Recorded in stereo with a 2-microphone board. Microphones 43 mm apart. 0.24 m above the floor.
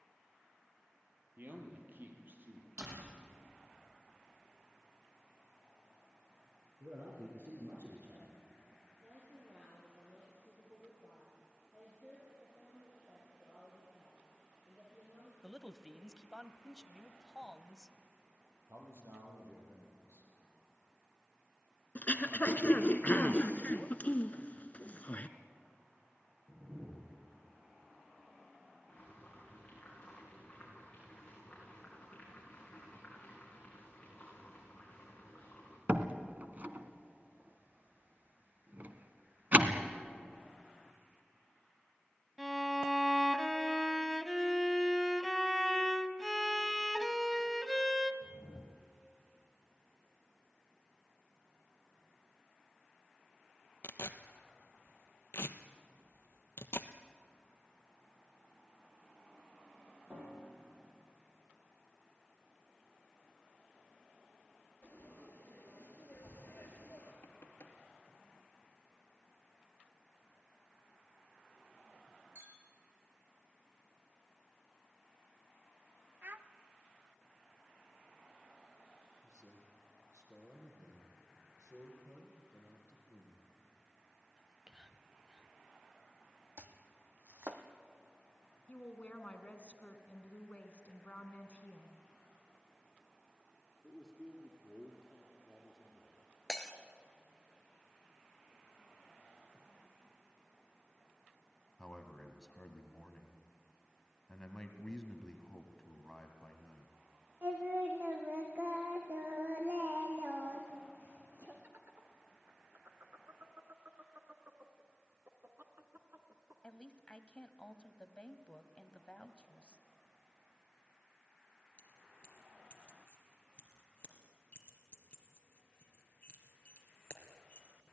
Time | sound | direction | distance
1.4 | a man speaking | 50° right (ahead or behind) | 5 m
2.8 | a door slam | 50° right (ahead or behind) | 7 m
6.8 | a man speaking | 65° right (ahead or behind) | 4 m
9.0 | a woman speaking | 25° right (ahead or behind) | 5.5 m
15.4 | a man speaking | centre (ahead or behind) | 1.0 m
18.7 | a man speaking | 80° right | 6.5 m
21.9 | throat clearing | 40° left (ahead or behind) | 1.1 m
26.5 | a whoosh | 45° right (ahead or behind) | 3 m
28.9 | boiling | 25° left (ahead or behind) | 9 m
35.9 | a door slam | 45° right (ahead or behind) | 1.5 m
42.4 | a violin | centre (ahead or behind) | 0.8 m
48.2 | a whoosh | 15° left (ahead or behind) | 0.8 m
53.8 | tearing paper | 70° left (ahead or behind) | 1.2 m
60.1 | a piano | 35° right (ahead or behind) | 5.5 m
64.8 | frying | 45° left (ahead or behind) | 5 m
67.2 | knocking | 60° left (ahead or behind) | 3 m
72.3 | a clink | 75° right (ahead or behind) | 3.5 m
76.2 | a child speaking | 45° right (ahead or behind) | 0.8 m
79.2 | a man speaking | 55° right (ahead or behind) | 6 m
84.4 | whispering | 15° right (ahead or behind) | 0.9 m
86.6 | chopping | 60° right (ahead or behind) | 1.7 m
88.7 | a woman speaking | 35° left (ahead or behind) | 2.0 m
93.8 | a man speaking | 10° right (ahead or behind) | 2.5 m
96.5 | breaking glass | 10° left (ahead or behind) | 1.6 m
101.8 | a man speaking | 20° left (ahead or behind) | 1.6 m
107.4 | singing | 45° right (ahead or behind) | 3.5 m
111.6 | laughter | 65° right (ahead or behind) | 2.5 m
116.6 | a woman speaking | 25° left (ahead or behind) | 1.2 m
121.8 | keys jangling | 30° left (ahead or behind) | 3 m